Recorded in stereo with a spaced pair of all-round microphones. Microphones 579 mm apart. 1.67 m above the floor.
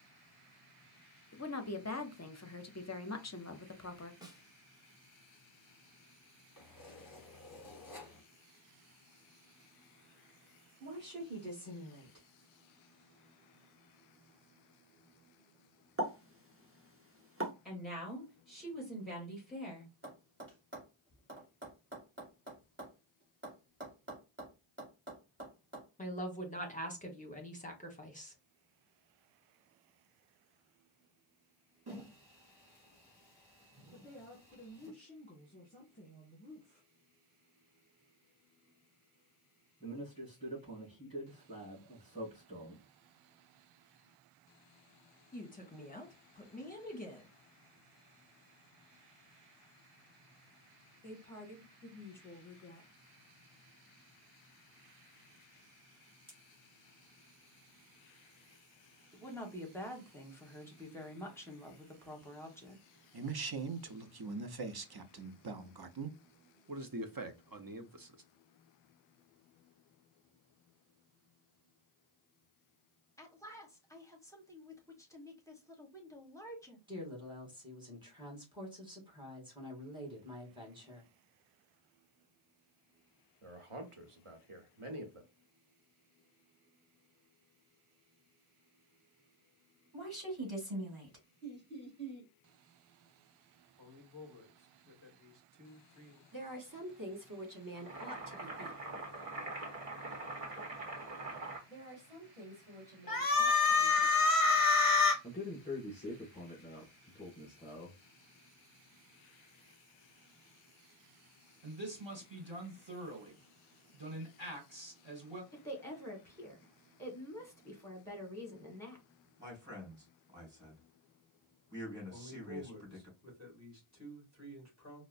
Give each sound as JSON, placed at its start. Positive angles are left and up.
{"t": 1.3, "sound": "a woman speaking", "side_deg": 30, "distance_m": 0.6}
{"t": 4.2, "sound": "a snare drum", "side_deg": -5, "distance_m": 0.7}
{"t": 6.6, "sound": "keys jangling", "side_deg": 35, "distance_m": 0.8}
{"t": 10.8, "sound": "a woman speaking", "side_deg": -20, "distance_m": 1.6}
{"t": 16.0, "sound": "a pop", "side_deg": -25, "distance_m": 0.8}
{"t": 17.6, "sound": "a woman speaking", "side_deg": 0, "distance_m": 2.5}
{"t": 20.0, "sound": "tapping", "side_deg": -20, "distance_m": 2.0}
{"t": 26.0, "sound": "a woman speaking", "side_deg": 15, "distance_m": 1.0}
{"t": 31.9, "sound": "a whoosh", "side_deg": -40, "distance_m": 0.9}
{"t": 33.9, "sound": "a woman speaking", "side_deg": 15, "distance_m": 1.4}
{"t": 39.8, "sound": "a man speaking", "side_deg": -15, "distance_m": 2.5}
{"t": 45.3, "sound": "a woman speaking", "side_deg": 15, "distance_m": 1.2}
{"t": 51.0, "sound": "a woman speaking", "side_deg": 5, "distance_m": 1.5}
{"t": 56.3, "sound": "a pop", "side_deg": -40, "distance_m": 1.9}
{"t": 59.1, "sound": "a woman speaking", "side_deg": 5, "distance_m": 1.0}
{"t": 63.1, "sound": "a man speaking", "side_deg": -45, "distance_m": 0.5}
{"t": 66.7, "sound": "a man speaking", "side_deg": -40, "distance_m": 0.5}
{"t": 73.2, "sound": "a man speaking", "side_deg": 5, "distance_m": 1.0}
{"t": 76.9, "sound": "a woman speaking", "side_deg": -10, "distance_m": 1.7}
{"t": 83.4, "sound": "a man speaking", "side_deg": -60, "distance_m": 0.9}
{"t": 89.9, "sound": "a woman speaking", "side_deg": -40, "distance_m": 2.0}
{"t": 91.4, "sound": "laughter", "side_deg": -20, "distance_m": 2.5}
{"t": 93.8, "sound": "a man speaking", "side_deg": -30, "distance_m": 1.9}
{"t": 96.3, "sound": "a woman speaking", "side_deg": -35, "distance_m": 1.0}
{"t": 97.8, "sound": "boiling", "side_deg": -70, "distance_m": 1.0}
{"t": 101.7, "sound": "a woman speaking", "side_deg": -65, "distance_m": 1.2}
{"t": 103.1, "sound": "a shout", "side_deg": 40, "distance_m": 0.6}
{"t": 105.2, "sound": "a man speaking", "side_deg": 10, "distance_m": 1.6}
{"t": 111.6, "sound": "a man speaking", "side_deg": -50, "distance_m": 1.6}
{"t": 115.5, "sound": "a woman speaking", "side_deg": 5, "distance_m": 1.4}
{"t": 119.4, "sound": "a man speaking", "side_deg": -20, "distance_m": 3.0}
{"t": 122.1, "sound": "a man speaking", "side_deg": -25, "distance_m": 2.0}